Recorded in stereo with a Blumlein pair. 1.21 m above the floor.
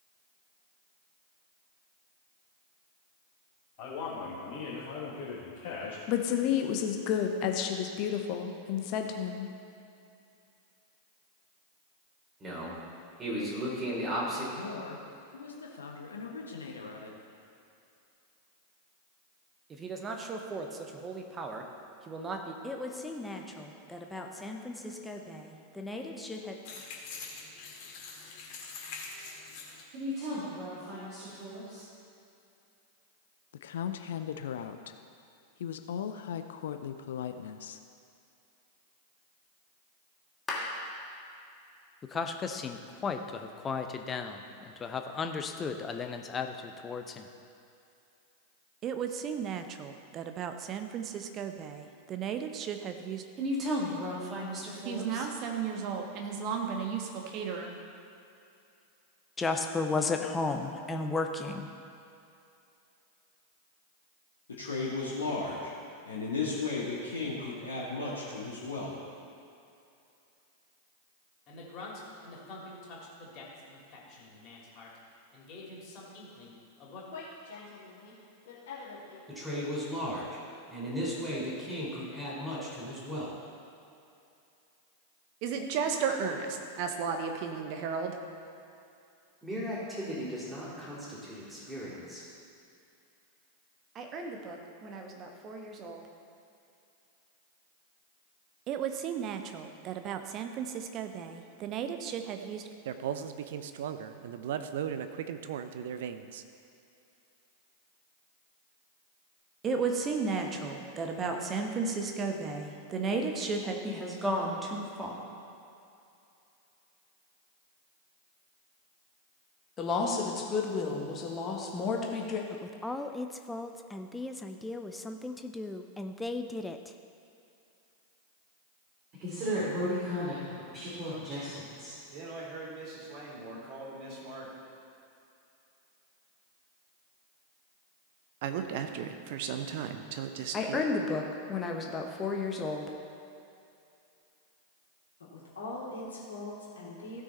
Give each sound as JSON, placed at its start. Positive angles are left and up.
{"t": 3.8, "sound": "a man speaking", "azimuth_deg": 45, "distance_m": 3.0}
{"t": 6.1, "sound": "a woman speaking", "azimuth_deg": 40, "distance_m": 1.1}
{"t": 12.4, "sound": "a man speaking", "azimuth_deg": -25, "distance_m": 4.0}
{"t": 14.6, "sound": "a woman speaking", "azimuth_deg": 70, "distance_m": 1.3}
{"t": 19.7, "sound": "a man speaking", "azimuth_deg": -20, "distance_m": 1.1}
{"t": 22.6, "sound": "a woman speaking", "azimuth_deg": 5, "distance_m": 1.2}
{"t": 26.6, "sound": "keys jangling", "azimuth_deg": 45, "distance_m": 2.0}
{"t": 29.9, "sound": "a woman speaking", "azimuth_deg": -45, "distance_m": 3.0}
{"t": 33.5, "sound": "a woman speaking", "azimuth_deg": 60, "distance_m": 0.5}
{"t": 40.5, "sound": "a clap", "azimuth_deg": 15, "distance_m": 3.0}
{"t": 42.0, "sound": "a man speaking", "azimuth_deg": 20, "distance_m": 0.8}
{"t": 48.8, "sound": "a woman speaking", "azimuth_deg": -30, "distance_m": 0.8}
{"t": 53.4, "sound": "a woman speaking", "azimuth_deg": -25, "distance_m": 2.5}
{"t": 54.9, "sound": "a woman speaking", "azimuth_deg": -40, "distance_m": 1.4}
{"t": 59.4, "sound": "a woman speaking", "azimuth_deg": 15, "distance_m": 0.9}
{"t": 64.5, "sound": "a man speaking", "azimuth_deg": 70, "distance_m": 1.8}
{"t": 71.5, "sound": "a man speaking", "azimuth_deg": 35, "distance_m": 3.0}
{"t": 77.1, "sound": "a woman speaking", "azimuth_deg": 60, "distance_m": 2.5}
{"t": 79.3, "sound": "a man speaking", "azimuth_deg": -5, "distance_m": 4.0}
{"t": 85.4, "sound": "a woman speaking", "azimuth_deg": -45, "distance_m": 1.1}
{"t": 89.4, "sound": "a man speaking", "azimuth_deg": -10, "distance_m": 4.0}
{"t": 94.0, "sound": "a woman speaking", "azimuth_deg": -30, "distance_m": 1.4}
{"t": 98.7, "sound": "a woman speaking", "azimuth_deg": -35, "distance_m": 0.8}
{"t": 102.8, "sound": "a man speaking", "azimuth_deg": -55, "distance_m": 0.6}
{"t": 109.6, "sound": "a woman speaking", "azimuth_deg": -25, "distance_m": 1.3}
{"t": 113.8, "sound": "a woman speaking", "azimuth_deg": -5, "distance_m": 2.0}
{"t": 119.8, "sound": "a woman speaking", "azimuth_deg": 25, "distance_m": 1.8}
{"t": 122.5, "sound": "a woman speaking", "azimuth_deg": 5, "distance_m": 0.5}
{"t": 129.1, "sound": "a woman speaking", "azimuth_deg": -35, "distance_m": 3.0}
{"t": 132.1, "sound": "a man speaking", "azimuth_deg": -40, "distance_m": 3.5}
{"t": 138.4, "sound": "a man speaking", "azimuth_deg": -50, "distance_m": 0.8}
{"t": 140.5, "sound": "a woman speaking", "azimuth_deg": 20, "distance_m": 1.1}
{"t": 145.2, "sound": "a woman speaking", "azimuth_deg": 65, "distance_m": 2.5}